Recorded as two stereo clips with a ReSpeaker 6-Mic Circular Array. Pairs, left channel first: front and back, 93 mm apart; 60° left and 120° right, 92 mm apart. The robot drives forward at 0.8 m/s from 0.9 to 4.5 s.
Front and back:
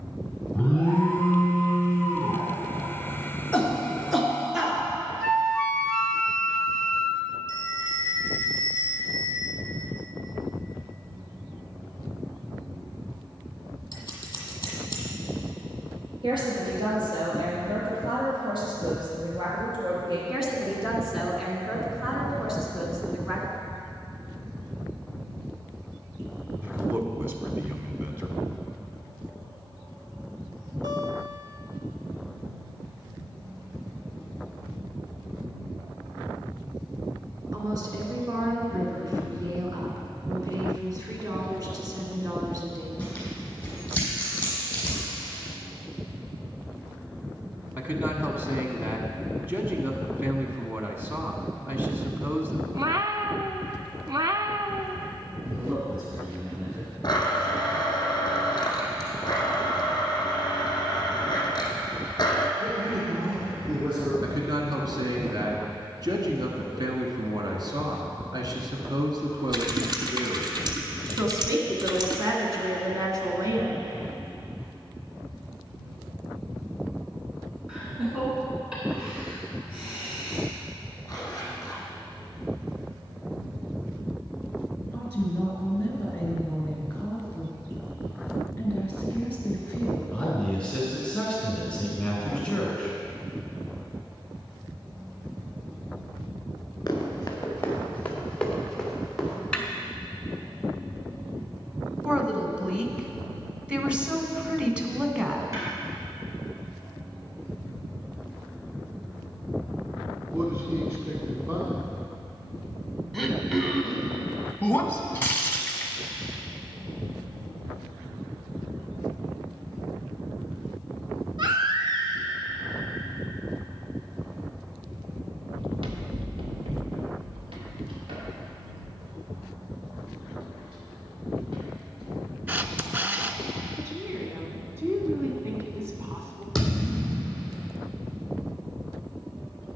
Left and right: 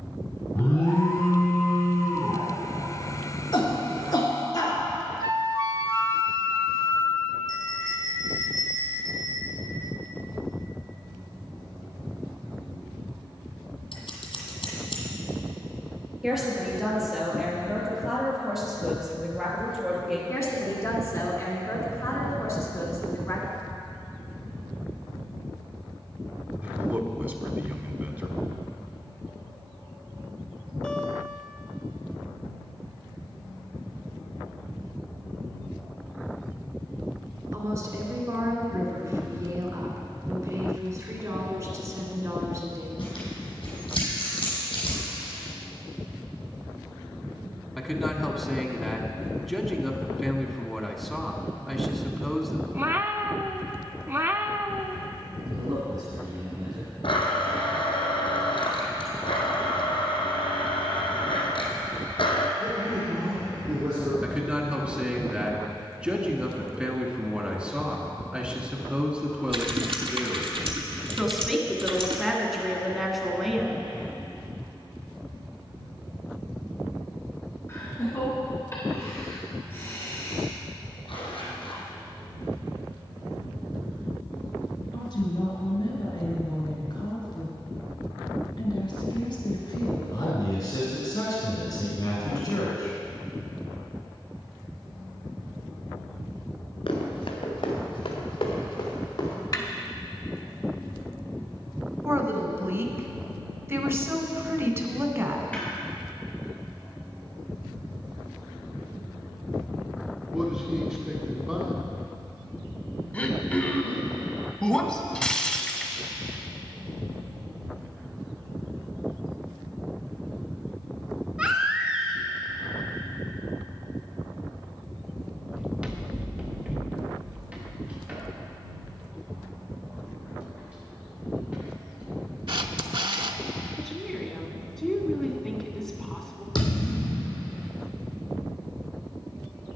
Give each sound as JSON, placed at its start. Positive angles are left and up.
{"t": 0.6, "sound": "an alarm", "azimuth_deg": 50, "distance_m": 2.0}
{"t": 3.5, "sound": "a shout", "azimuth_deg": 75, "distance_m": 2.5}
{"t": 5.2, "sound": "a flute", "azimuth_deg": -80, "distance_m": 0.5}
{"t": 7.5, "sound": "a bell", "azimuth_deg": -160, "distance_m": 3.0}
{"t": 13.9, "sound": "scissors", "azimuth_deg": 55, "distance_m": 1.8}
{"t": 16.2, "sound": "a woman speaking", "azimuth_deg": 155, "distance_m": 3.5}
{"t": 20.3, "sound": "a woman speaking", "azimuth_deg": 100, "distance_m": 2.0}
{"t": 26.6, "sound": "a man speaking", "azimuth_deg": -155, "distance_m": 1.0}
{"t": 30.8, "sound": "a guitar", "azimuth_deg": 140, "distance_m": 0.8}
{"t": 37.5, "sound": "a woman speaking", "azimuth_deg": -155, "distance_m": 2.0}
{"t": 43.0, "sound": "tearing paper", "azimuth_deg": 70, "distance_m": 3.5}
{"t": 47.8, "sound": "a man speaking", "azimuth_deg": 150, "distance_m": 1.2}
{"t": 52.7, "sound": "a cat meowing", "azimuth_deg": -170, "distance_m": 0.5}
{"t": 55.4, "sound": "a man speaking", "azimuth_deg": -115, "distance_m": 2.5}
{"t": 57.0, "sound": "a blender", "azimuth_deg": 45, "distance_m": 1.7}
{"t": 62.6, "sound": "a man speaking", "azimuth_deg": -160, "distance_m": 3.5}
{"t": 64.2, "sound": "a man speaking", "azimuth_deg": 165, "distance_m": 1.7}
{"t": 69.5, "sound": "typing on a keyboard", "azimuth_deg": -140, "distance_m": 1.0}
{"t": 71.2, "sound": "a woman speaking", "azimuth_deg": 150, "distance_m": 1.8}
{"t": 77.7, "sound": "laughter", "azimuth_deg": 105, "distance_m": 1.9}
{"t": 81.0, "sound": "a zipper", "azimuth_deg": 50, "distance_m": 2.5}
{"t": 84.9, "sound": "a woman speaking", "azimuth_deg": 65, "distance_m": 3.0}
{"t": 90.1, "sound": "a man speaking", "azimuth_deg": 75, "distance_m": 2.5}
{"t": 96.9, "sound": "running footsteps", "azimuth_deg": 50, "distance_m": 2.0}
{"t": 99.5, "sound": "a snare drum", "azimuth_deg": 75, "distance_m": 1.2}
{"t": 102.0, "sound": "a woman speaking", "azimuth_deg": -115, "distance_m": 1.3}
{"t": 105.5, "sound": "a snare drum", "azimuth_deg": 135, "distance_m": 3.5}
{"t": 110.3, "sound": "a man speaking", "azimuth_deg": 165, "distance_m": 1.8}
{"t": 113.1, "sound": "throat clearing", "azimuth_deg": 90, "distance_m": 1.3}
{"t": 114.6, "sound": "breaking glass", "azimuth_deg": 0, "distance_m": 0.9}
{"t": 121.4, "sound": "a baby crying", "azimuth_deg": 165, "distance_m": 1.5}
{"t": 125.6, "sound": "running footsteps", "azimuth_deg": 160, "distance_m": 1.2}
{"t": 132.5, "sound": "a camera shutter", "azimuth_deg": -110, "distance_m": 0.5}
{"t": 133.8, "sound": "a woman speaking", "azimuth_deg": 140, "distance_m": 1.7}
{"t": 136.6, "sound": "a thud", "azimuth_deg": 85, "distance_m": 3.5}